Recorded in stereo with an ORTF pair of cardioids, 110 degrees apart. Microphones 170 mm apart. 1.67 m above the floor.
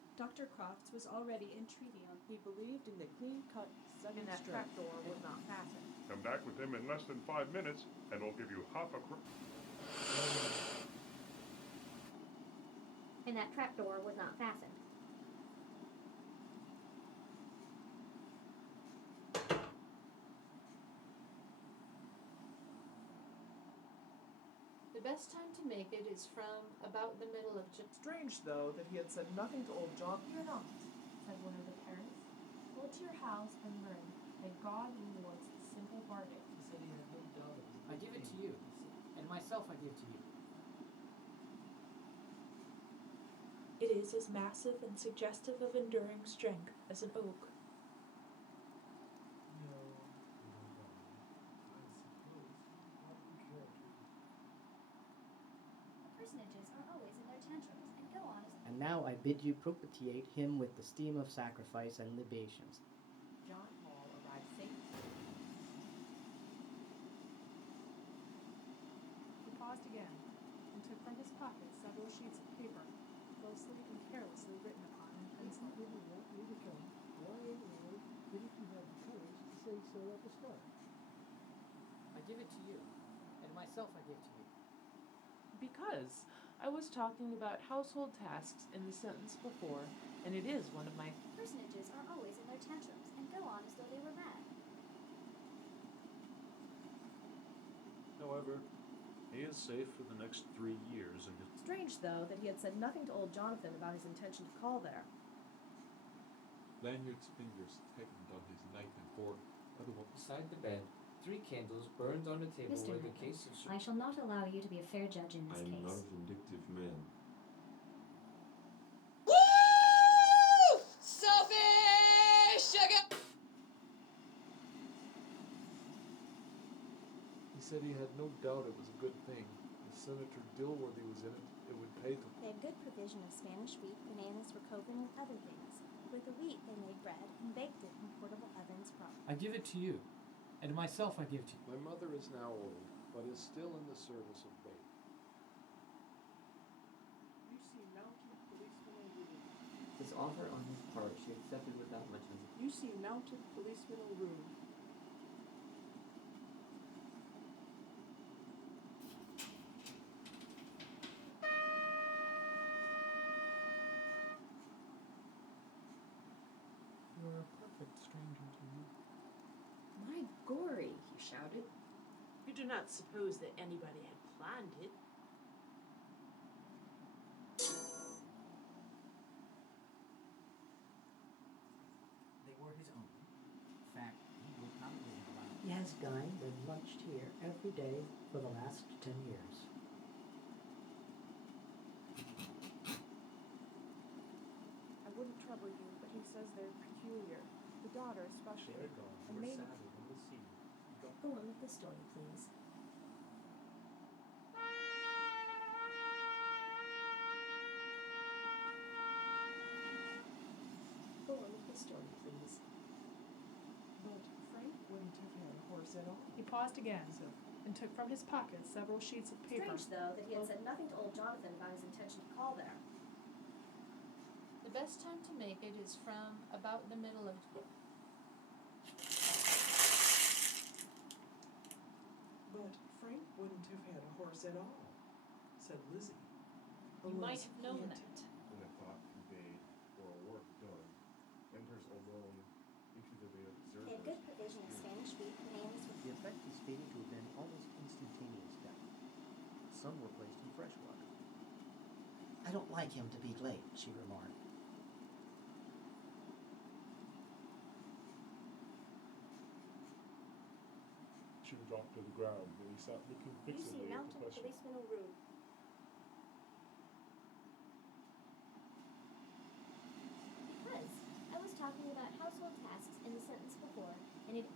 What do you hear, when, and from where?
0.2 s a woman speaking: 40° left, 0.5 m; by 2.2 s 45° left, 1.7 m
2.3 s a woman speaking: 20° right, 0.6 m
4.2 s a woman speaking: 15° left, 0.8 m
6.1 s a man speaking: 5° left, 0.9 m
9.2 s snoring: 5° left, 1.0 m
13.3 s a woman speaking: 50° right, 0.6 m
19.3 s a door slam: straight ahead, 1.6 m
24.9 s a woman speaking: 35° right, 0.8 m
27.9 s a woman speaking: 15° left, 1.0 m
30.3 s a woman speaking: 15° right, 1.8 m
36.5 s a man speaking: 55° left, 2 m
37.9 s a man speaking: 25° right, 1.5 m
43.8 s a woman speaking: 40° right, 0.9 m
49.5 s a man speaking: 60° left, 1.8 m
56.0 s a woman speaking: 40° right, 1.0 m
58.6 s a man speaking: 25° right, 0.8 m
63.4 s a woman speaking: 30° left, 1.7 m
64.9 s an explosion: straight ahead, 1.4 m
69.5 s a woman speaking: 20° left, 1.0 m
75.4 s a man speaking: 35° left, 1.0 m
82.1 s a man speaking: 25° left, 1.1 m
85.5 s a woman speaking: 5° left, 0.9 m
91.2 s a woman speaking: 25° right, 0.9 m
98.2 s a man speaking: 10° right, 1.2 m
101.6 s a woman speaking: 60° left, 0.5 m
106.8 s a man speaking: 35° right, 0.7 m
110.1 s a man speaking: 30° left, 1.5 m
112.7 s a woman speaking: 45° left, 1.0 m
115.5 s a man speaking: 50° left, 2.5 m
119.3 s a shout: 60° left, 0.8 m
123.1 s a snare drum: straight ahead, 1.3 m
127.5 s a man speaking: 25° right, 1.0 m
132.4 s a woman speaking: 30° left, 0.6 m
139.3 s a man speaking: 50° right, 0.9 m
141.7 s a man speaking: 5° right, 0.9 m
147.4 s a woman speaking: 55° left, 1.7 m
150.0 s a man speaking: 35° left, 1.3 m
152.6 s a woman speaking: 35° right, 0.8 m
159.0 s a squeak: 60° left, 1.9 m
161.4 s a trumpet: 70° left, 1.2 m
167.2 s a woman speaking: 40° right, 0.8 m
170.0 s a woman speaking: 20° left, 1.3 m
172.5 s a woman speaking: 5° right, 1.4 m
177.6 s a chime: 25° left, 1.3 m
182.4 s a man speaking: 15° right, 1.7 m
185.6 s a man speaking: 15° right, 1.0 m
192.1 s a zipper: 25° left, 1.0 m
195.1 s a woman speaking: 15° right, 0.5 m
198.7 s a man speaking: 15° right, 1.1 m
201.2 s a woman speaking: 20° left, 1.0 m
204.5 s a trumpet: 40° left, 1.3 m
211.2 s a woman speaking: 55° left, 1.8 m
214.0 s a woman speaking: 65° left, 0.9 m
216.4 s a woman speaking: 60° left, 0.8 m
219.5 s a woman speaking: 70° left, 1.5 m
224.6 s a woman speaking: 30° right, 1.0 m
227.6 s crumpling: 40° right, 1.1 m
232.5 s a woman speaking: 60° left, 1.8 m
237.1 s a woman speaking: 40° right, 0.9 m
238.5 s a man speaking: 40° left, 1.7 m
243.8 s a woman speaking: 50° left, 1.8 m
246.0 s a man speaking: 15° right, 0.6 m
252.4 s a man speaking: 25° right, 1.2 m
261.4 s a man speaking: 40° right, 0.9 m
263.5 s a woman speaking: straight ahead, 1.5 m
270.4 s a woman speaking: 40° left, 1.2 m